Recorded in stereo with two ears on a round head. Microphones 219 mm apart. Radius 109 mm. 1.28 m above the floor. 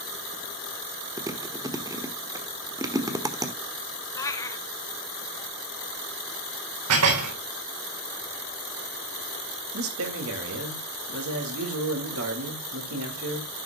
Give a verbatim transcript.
Miss Berry Area was as usual in the garden, looking after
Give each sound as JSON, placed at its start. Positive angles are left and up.
{"t": 1.2, "sound": "chewing", "side_deg": -15, "distance_m": 1.3}
{"t": 4.2, "sound": "a cat meowing", "side_deg": 15, "distance_m": 1.1}
{"t": 6.9, "sound": "dishes clattering", "side_deg": -70, "distance_m": 3.5}
{"t": 9.7, "sound": "a man speaking", "side_deg": -60, "distance_m": 2.5}